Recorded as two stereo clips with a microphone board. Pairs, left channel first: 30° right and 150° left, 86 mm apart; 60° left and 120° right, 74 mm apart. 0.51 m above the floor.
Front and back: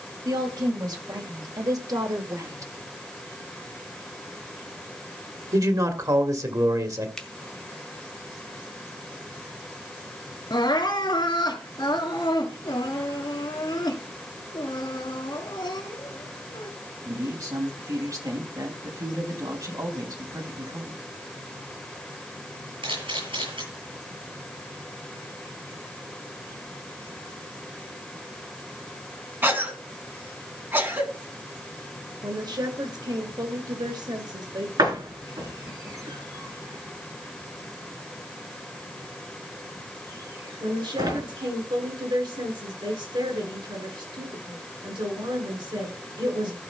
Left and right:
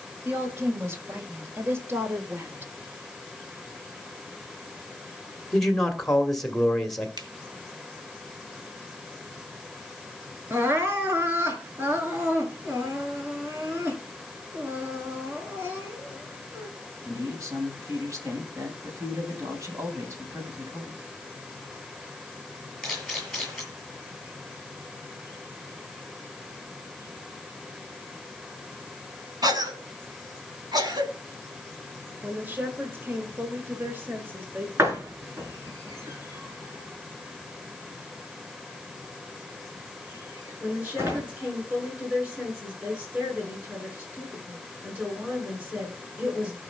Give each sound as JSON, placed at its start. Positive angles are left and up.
{"t": 0.2, "sound": "a woman speaking", "azimuth_deg": -175, "distance_m": 2.5}
{"t": 5.5, "sound": "a man speaking", "azimuth_deg": 145, "distance_m": 1.6}
{"t": 7.2, "sound": "a finger snap", "azimuth_deg": -110, "distance_m": 1.7}
{"t": 10.5, "sound": "crying", "azimuth_deg": -60, "distance_m": 2.0}
{"t": 17.1, "sound": "a man speaking", "azimuth_deg": -165, "distance_m": 3.5}
{"t": 22.8, "sound": "a camera shutter", "azimuth_deg": 150, "distance_m": 8.0}
{"t": 29.4, "sound": "a cough", "azimuth_deg": -145, "distance_m": 3.5}
{"t": 32.2, "sound": "a woman speaking", "azimuth_deg": 180, "distance_m": 1.8}
{"t": 34.8, "sound": "a door slam", "azimuth_deg": -175, "distance_m": 4.0}
{"t": 40.6, "sound": "a woman speaking", "azimuth_deg": 170, "distance_m": 6.5}